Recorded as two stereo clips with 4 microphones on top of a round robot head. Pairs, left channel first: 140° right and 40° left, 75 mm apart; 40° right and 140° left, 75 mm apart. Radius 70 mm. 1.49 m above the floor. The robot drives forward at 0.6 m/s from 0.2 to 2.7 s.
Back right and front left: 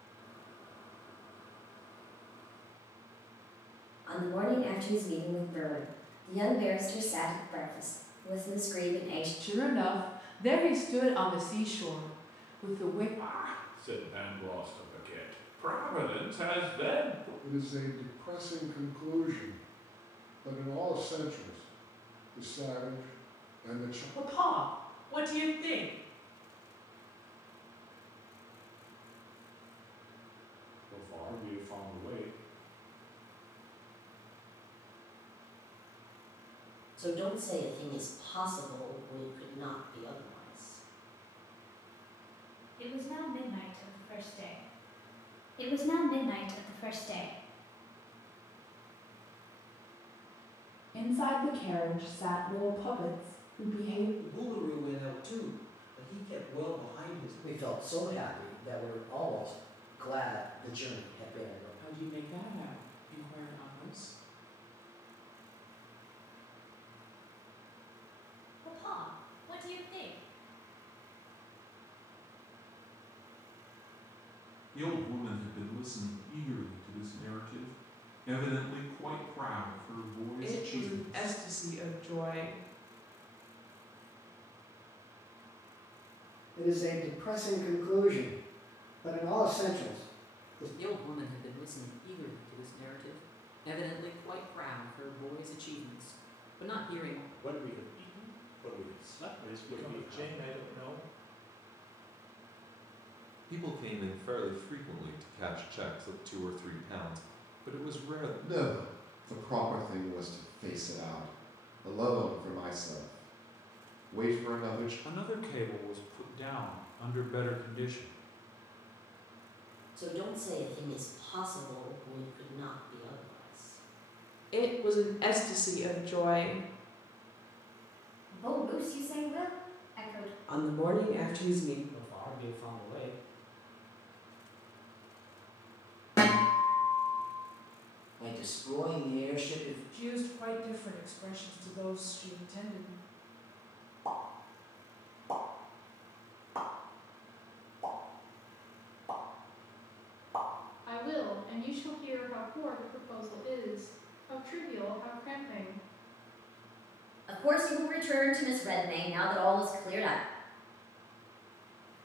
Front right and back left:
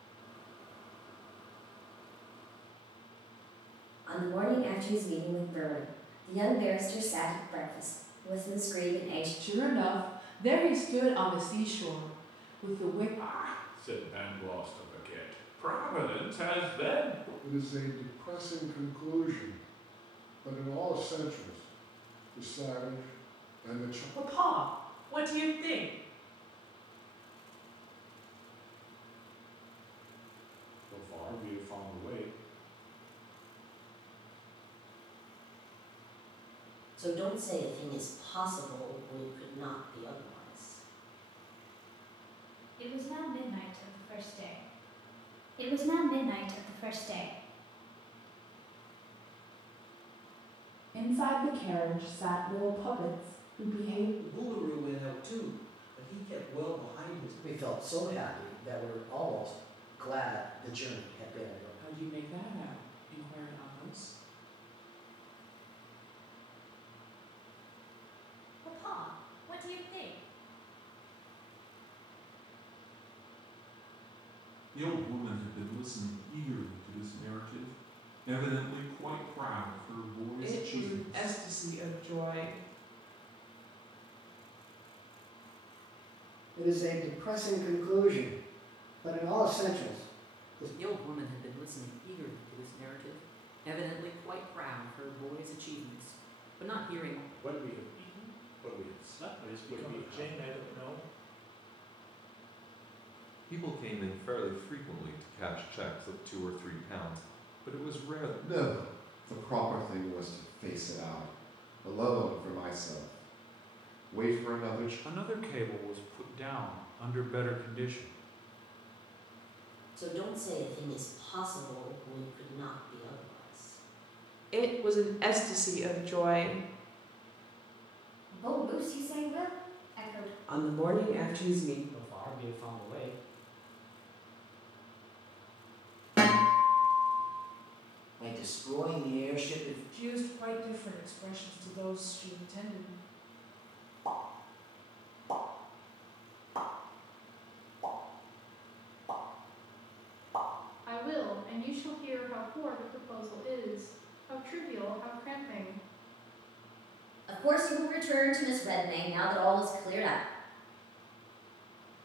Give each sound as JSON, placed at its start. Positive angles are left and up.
{"t": 4.1, "sound": "a woman speaking", "azimuth_deg": -170, "distance_m": 1.8}
{"t": 9.4, "sound": "a woman speaking", "azimuth_deg": 135, "distance_m": 0.7}
{"t": 13.2, "sound": "a man speaking", "azimuth_deg": 40, "distance_m": 1.2}
{"t": 17.4, "sound": "a man speaking", "azimuth_deg": 60, "distance_m": 1.1}
{"t": 24.1, "sound": "a woman speaking", "azimuth_deg": -165, "distance_m": 1.7}
{"t": 30.9, "sound": "a man speaking", "azimuth_deg": 70, "distance_m": 1.2}
{"t": 37.0, "sound": "a woman speaking", "azimuth_deg": -155, "distance_m": 1.9}
{"t": 42.8, "sound": "a woman speaking", "azimuth_deg": 160, "distance_m": 1.7}
{"t": 45.6, "sound": "a woman speaking", "azimuth_deg": 180, "distance_m": 0.6}
{"t": 50.9, "sound": "a woman speaking", "azimuth_deg": -160, "distance_m": 0.7}
{"t": 54.2, "sound": "a woman speaking", "azimuth_deg": -165, "distance_m": 2.0}
{"t": 57.4, "sound": "a man speaking", "azimuth_deg": -140, "distance_m": 1.8}
{"t": 61.8, "sound": "a woman speaking", "azimuth_deg": -160, "distance_m": 1.5}
{"t": 68.7, "sound": "a woman speaking", "azimuth_deg": -100, "distance_m": 0.7}
{"t": 74.7, "sound": "a man speaking", "azimuth_deg": 150, "distance_m": 0.9}
{"t": 80.4, "sound": "a woman speaking", "azimuth_deg": 135, "distance_m": 1.1}
{"t": 86.6, "sound": "a man speaking", "azimuth_deg": 170, "distance_m": 1.0}
{"t": 90.8, "sound": "a man speaking", "azimuth_deg": -155, "distance_m": 0.7}
{"t": 97.3, "sound": "a man speaking", "azimuth_deg": -155, "distance_m": 1.2}
{"t": 99.4, "sound": "a man speaking", "azimuth_deg": 75, "distance_m": 1.1}
{"t": 103.5, "sound": "a man speaking", "azimuth_deg": 25, "distance_m": 0.7}
{"t": 108.4, "sound": "a man speaking", "azimuth_deg": 75, "distance_m": 0.9}
{"t": 115.0, "sound": "a man speaking", "azimuth_deg": -155, "distance_m": 0.6}
{"t": 120.0, "sound": "a woman speaking", "azimuth_deg": 50, "distance_m": 1.3}
{"t": 124.5, "sound": "a woman speaking", "azimuth_deg": -140, "distance_m": 0.7}
{"t": 128.3, "sound": "a woman speaking", "azimuth_deg": 155, "distance_m": 1.6}
{"t": 130.5, "sound": "a woman speaking", "azimuth_deg": -150, "distance_m": 0.9}
{"t": 131.9, "sound": "a man speaking", "azimuth_deg": -145, "distance_m": 0.9}
{"t": 136.2, "sound": "a guitar", "azimuth_deg": -160, "distance_m": 0.8}
{"t": 138.2, "sound": "a man speaking", "azimuth_deg": -145, "distance_m": 1.8}
{"t": 139.9, "sound": "a woman speaking", "azimuth_deg": 165, "distance_m": 1.7}
{"t": 144.1, "sound": "a pop", "azimuth_deg": 105, "distance_m": 1.0}
{"t": 150.9, "sound": "a woman speaking", "azimuth_deg": -155, "distance_m": 1.3}
{"t": 157.3, "sound": "a woman speaking", "azimuth_deg": 115, "distance_m": 1.1}